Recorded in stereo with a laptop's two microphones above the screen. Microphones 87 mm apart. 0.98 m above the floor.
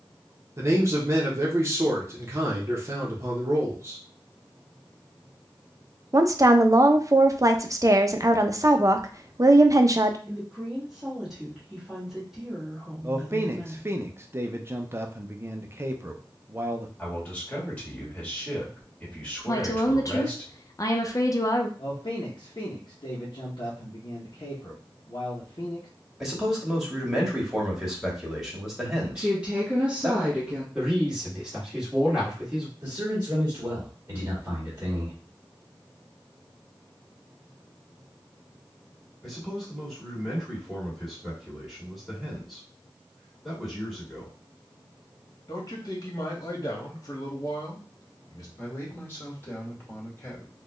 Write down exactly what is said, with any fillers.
The names of men of every sort and kind are found upon the rolls. Once down the long four flights of stairs and out on the sidewalk, William Henshaw... In the green solitude, he finds a dearer home. Oh, Phoenix, Phoenix. David jumped up and began to caper, while the... I will discover to you his ship, if you swear to, to own the truth. I am afraid you are... Oh, Phoenix, Phoenix. David jumped up and began to caper, while the Phoenix... I suppose the most rudimentary form of his speculation was the hens. She had taken a side again. The reason is that he is worn out with his... The servants rummaged well. They did not find a thing. I suppose the most rudimentary form of his speculation was the hens. That was years ago. Don't you think he might lie down for a little while? I missed my laid myself down upon a couch.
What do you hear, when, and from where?
0.6 s a man speaking: 35° right (ahead or behind), 1.1 m
6.1 s a woman speaking: 40° right (ahead or behind), 0.6 m
10.3 s a woman speaking: 5° right (ahead or behind), 1.6 m
13.0 s a man speaking: 30° right (ahead or behind), 0.5 m
17.0 s a man speaking: 15° left (ahead or behind), 1.6 m
19.5 s a woman speaking: 40° left (ahead or behind), 0.6 m
21.8 s a man speaking: 50° left (ahead or behind), 0.8 m
26.2 s a man speaking: 5° right (ahead or behind), 1.7 m
29.1 s a woman speaking: 15° right (ahead or behind), 0.8 m
30.8 s a man speaking: 10° right (ahead or behind), 1.6 m
32.8 s a man speaking: 30° right (ahead or behind), 1.6 m
39.2 s a man speaking: centre (ahead or behind), 1.7 m
45.5 s a man speaking: 45° left (ahead or behind), 1.6 m
48.6 s a man speaking: 25° left (ahead or behind), 1.9 m